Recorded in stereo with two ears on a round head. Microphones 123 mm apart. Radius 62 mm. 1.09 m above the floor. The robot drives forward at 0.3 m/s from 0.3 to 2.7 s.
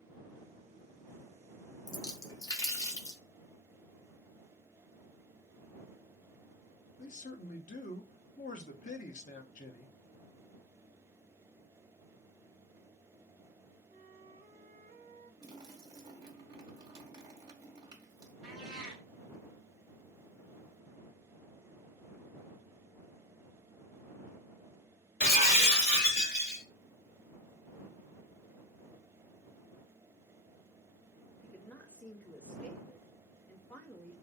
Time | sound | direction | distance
1.9 | a splash | 25° left (ahead or behind) | 0.6 m
7.0 | a man speaking | 55° left (ahead or behind) | 0.7 m
13.9 | a flute | 50° right (ahead or behind) | 0.8 m
15.4 | a splash | 25° right (ahead or behind) | 1.0 m
18.4 | a cat meowing | 5° right (ahead or behind) | 1.1 m
25.2 | breaking glass | 60° left (ahead or behind) | 1.7 m
31.4 | a woman speaking | 10° left (ahead or behind) | 0.5 m